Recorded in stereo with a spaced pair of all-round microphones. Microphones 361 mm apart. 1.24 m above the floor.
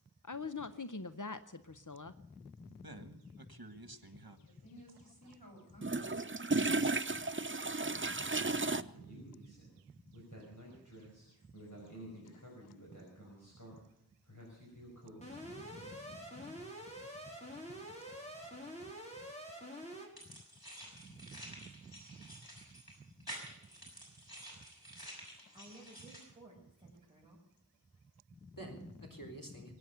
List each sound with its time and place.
0.2 s a woman speaking: 55° left (ahead or behind), 0.6 m
2.8 s a man speaking: 80° right, 1.6 m
4.5 s a woman speaking: 80° left, 7.5 m
5.8 s a toilet flushing: 35° right (ahead or behind), 0.6 m
8.9 s a man speaking: 55° left (ahead or behind), 5.5 m
15.2 s an alarm: 20° left (ahead or behind), 4 m
20.2 s keys jangling: 85° left, 6 m
25.5 s a woman speaking: 15° right (ahead or behind), 7.5 m
28.6 s a man speaking: 65° left (ahead or behind), 4 m